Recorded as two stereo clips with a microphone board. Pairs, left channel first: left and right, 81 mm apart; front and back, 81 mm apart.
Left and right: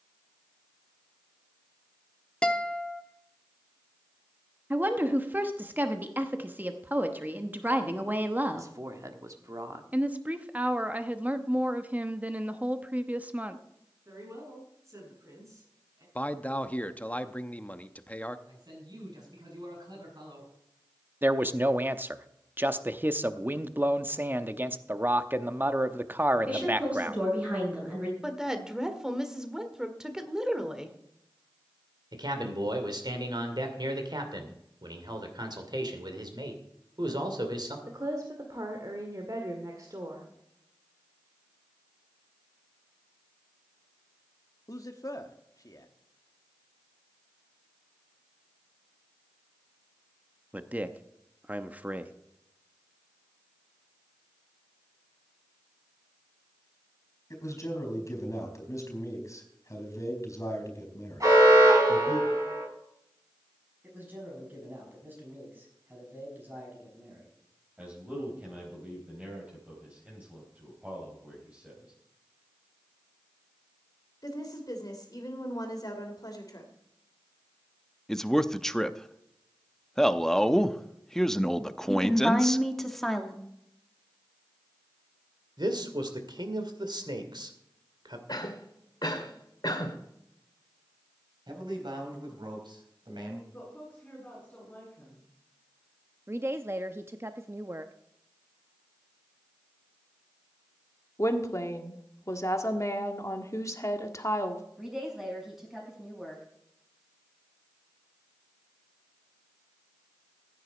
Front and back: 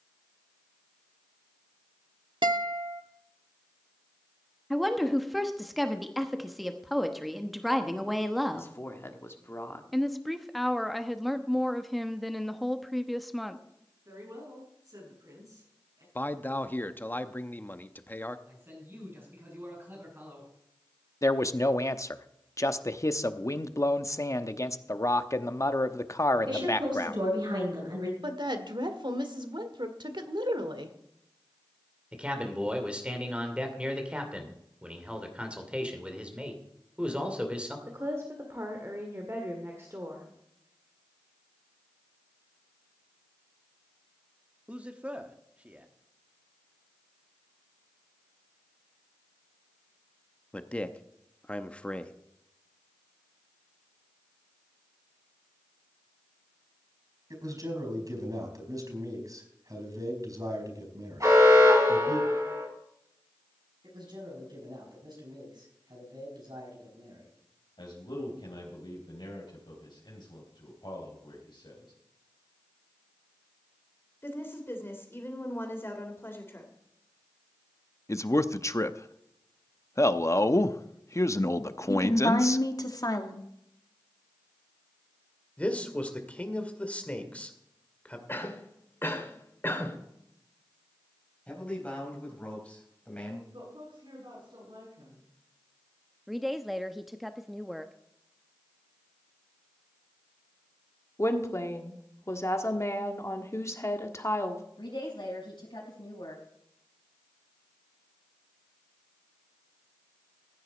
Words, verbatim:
I wonder who first discovered the efficacy of poetry in driving away His love. forehead was broad. In this brief hour I had learnt more of him than in the whole previous month. "Very well," said the prince. Bide thou here till I bring thee money to pay our— I send you just because you are a clever fellow." There was no answer, just the hiss of wind-blown sand against the rock and the mutter of the car in They the should have closed the background. door behind them and re- But that dreadful Missus Winthrop took it literally. The cabin boy was standing on deck near the captain when he held a consultation with his mate, who was also his son. The clothes for the part are in your bedroom next door. "Who's it for?" she asked. But Dick, I'm afraid. It was generally given out that Mister Meeks had a vague desire to get married. But Dick... It was generally given out that Mister Meeks had a vague desire to get married. As little can I believe the narrative of his insolence to Apollo, where he says, "Business is business, even when one is out on a pleasure trip." It's worth the trip. Hello, here's an old acquaintance. Bind me to silence. This was the king of the snakes, heavily bound with ropes, the man... But folks hereabouts don't like him. Three days later, he took up his new work. Gwynplaine was as a man on whose head a tile... Three days later, he took up his new work.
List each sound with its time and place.
2.4 s a guitar: 170° left, 0.9 m
4.7 s a woman speaking: 90° right, 1.0 m
8.5 s a man speaking: 55° right, 1.5 m
9.9 s a woman speaking: 90° right, 0.8 m
14.1 s a woman speaking: 140° right, 7 m
16.1 s a man speaking: 35° left, 0.8 m
18.5 s a man speaking: 120° right, 7 m
21.2 s a man speaking: 35° right, 0.8 m
26.5 s a woman speaking: 165° right, 7.5 m
28.2 s a woman speaking: 170° right, 1.6 m
32.1 s a man speaking: 105° right, 2.5 m
37.9 s a woman speaking: 125° right, 1.8 m
44.7 s a man speaking: 110° left, 1.2 m
50.5 s a man speaking: 55° right, 0.8 m
57.3 s a man speaking: 140° left, 4.5 m
61.2 s an alarm: 135° right, 7.5 m
63.8 s a man speaking: 155° right, 6.5 m
67.8 s a man speaking: 15° right, 3.5 m
74.2 s a woman speaking: 60° left, 3 m
78.1 s a man speaking: 10° left, 0.6 m
81.9 s a woman speaking: 5° left, 1.5 m
85.6 s a man speaking: 75° right, 2.0 m
88.3 s a cough: 60° left, 2 m
91.5 s a man speaking: 75° right, 4 m
93.5 s a woman speaking: 160° left, 7 m
96.3 s a woman speaking: 95° right, 0.6 m
101.2 s a woman speaking: 45° left, 1.5 m
104.8 s a woman speaking: 5° right, 4.5 m